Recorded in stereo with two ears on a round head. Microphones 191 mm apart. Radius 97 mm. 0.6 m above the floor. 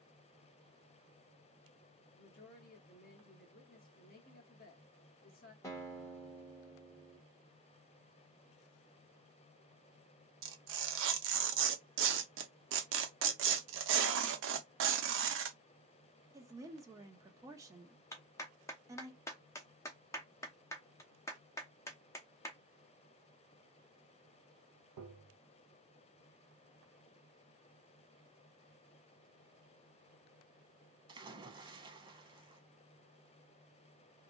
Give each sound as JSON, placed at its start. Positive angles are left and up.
{"t": 2.1, "sound": "a woman speaking", "side_deg": 40, "distance_m": 1.1}
{"t": 5.6, "sound": "a guitar", "side_deg": 15, "distance_m": 1.2}
{"t": 10.4, "sound": "tearing paper", "side_deg": -60, "distance_m": 0.6}
{"t": 16.3, "sound": "a woman speaking", "side_deg": -15, "distance_m": 0.6}
{"t": 18.1, "sound": "a clap", "side_deg": 15, "distance_m": 0.5}
{"t": 25.0, "sound": "tapping", "side_deg": -85, "distance_m": 0.7}
{"t": 31.1, "sound": "a splash", "side_deg": -20, "distance_m": 0.7}